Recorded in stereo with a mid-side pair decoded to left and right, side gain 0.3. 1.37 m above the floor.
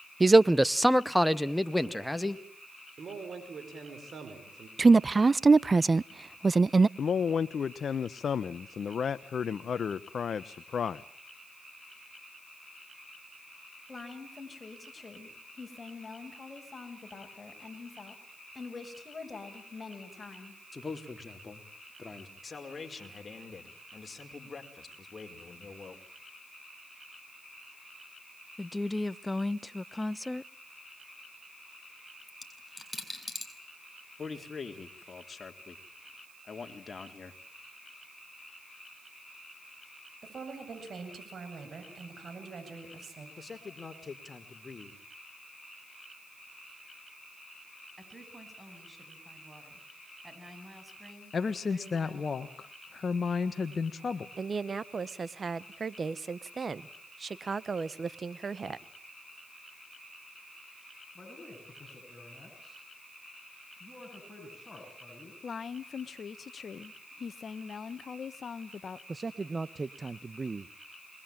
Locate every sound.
0.2 s a man speaking: 35° right, 0.5 m; by 2.4 s 5° left, 2 m
3.0 s a man speaking: 65° right, 5 m
4.8 s a woman speaking: 40° right, 0.6 m
7.0 s a man speaking: 65° left, 0.9 m
13.9 s a woman speaking: 30° left, 6.5 m
20.7 s a man speaking: 30° left, 4.5 m
22.4 s a man speaking: 40° left, 5.5 m
28.6 s a woman speaking: 15° left, 1.0 m
32.3 s a dropped coin: 5° left, 7 m
34.2 s a man speaking: 45° left, 3 m
40.2 s a woman speaking: 65° right, 8 m
43.4 s a man speaking: 45° left, 3.5 m
48.0 s a woman speaking: 20° right, 9 m
51.3 s a woman speaking: 50° left, 1.6 m
54.4 s a woman speaking: 55° right, 1.3 m
61.1 s a man speaking: 20° left, 9.5 m
65.4 s a woman speaking: 60° left, 1.5 m
69.1 s a man speaking: 40° right, 0.9 m